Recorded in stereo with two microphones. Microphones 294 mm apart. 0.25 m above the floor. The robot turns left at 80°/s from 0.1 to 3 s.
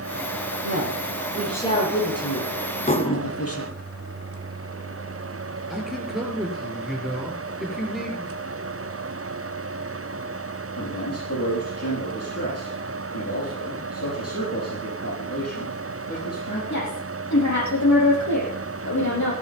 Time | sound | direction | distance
0.6 | a woman speaking | 115° right | 8 m
2.9 | dishes clattering | 25° left (ahead or behind) | 1.5 m
5.7 | a man speaking | centre (ahead or behind) | 4 m
10.8 | a man speaking | 55° left (ahead or behind) | 7 m
16.7 | a woman speaking | 75° left (ahead or behind) | 8.5 m